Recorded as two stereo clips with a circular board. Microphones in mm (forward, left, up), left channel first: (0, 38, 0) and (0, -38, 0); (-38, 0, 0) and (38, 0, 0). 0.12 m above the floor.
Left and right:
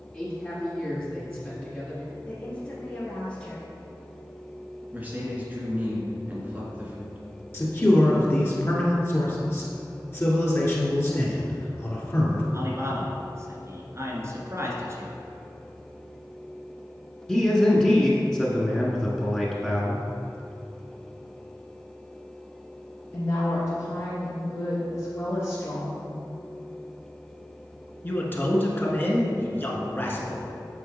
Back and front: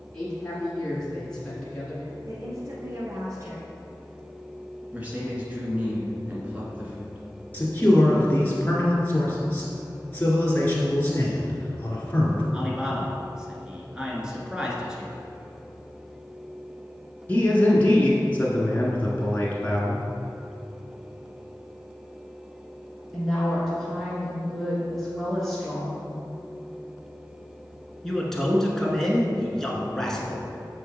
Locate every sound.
0.1 s a man speaking: 120° left, 1.6 m
2.2 s a woman speaking: 20° left, 1.5 m
4.9 s a man speaking: 45° right, 1.7 m
7.5 s a man speaking: 125° left, 1.5 m
12.5 s a man speaking: 75° right, 1.4 m
17.3 s a man speaking: 160° left, 1.2 m
23.1 s a woman speaking: 95° left, 1.5 m
28.0 s a man speaking: 105° left, 1.2 m